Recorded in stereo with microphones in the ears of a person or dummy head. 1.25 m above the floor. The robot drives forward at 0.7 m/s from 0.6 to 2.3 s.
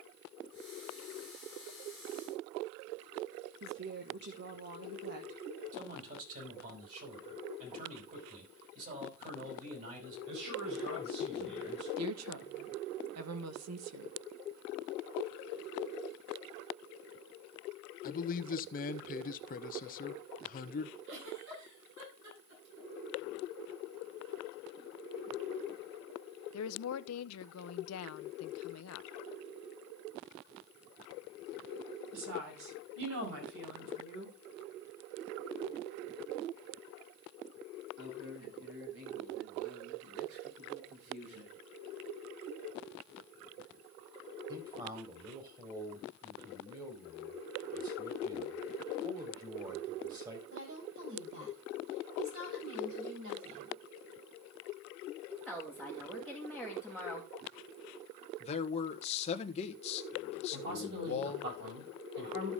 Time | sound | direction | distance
3.6 | a woman speaking | 50° right (ahead or behind) | 1.2 m
5.7 | a man speaking | 45° right (ahead or behind) | 6 m
10.3 | a man speaking | 85° right | 7 m
12.0 | a woman speaking | 85° right | 1.1 m
18.0 | a man speaking | 45° left (ahead or behind) | 0.7 m
21.1 | a giggle | 70° right (ahead or behind) | 7.5 m
26.5 | a woman speaking | 80° left | 0.6 m
32.1 | a woman speaking | 70° right (ahead or behind) | 6 m
38.0 | a man speaking | 80° right | 6.5 m
44.5 | a man speaking | 25° right (ahead or behind) | 3 m
50.5 | a woman speaking | 70° right (ahead or behind) | 8.5 m
55.3 | a woman speaking | 5° right (ahead or behind) | 1.8 m
58.4 | a man speaking | 30° left (ahead or behind) | 1.3 m
60.5 | a man speaking | 65° right (ahead or behind) | 8.5 m